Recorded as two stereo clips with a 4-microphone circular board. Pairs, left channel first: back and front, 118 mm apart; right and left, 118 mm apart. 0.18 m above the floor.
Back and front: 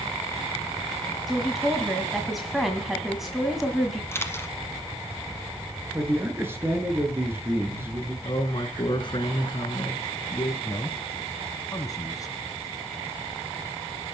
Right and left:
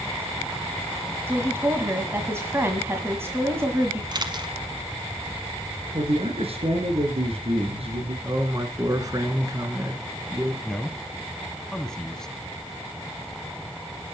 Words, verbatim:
So he told her that his friend had heard stories of her. But the understanding of these dreams, did oh my poor friend come at, did no? Obviously not.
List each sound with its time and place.
1.3 s a woman speaking: 85° left, 1.7 m
4.1 s a camera shutter: 120° left, 1.4 m
5.9 s a man speaking: 70° left, 2.5 m
8.2 s a man speaking: 145° left, 2 m
10.6 s a man speaking: 170° right, 1.2 m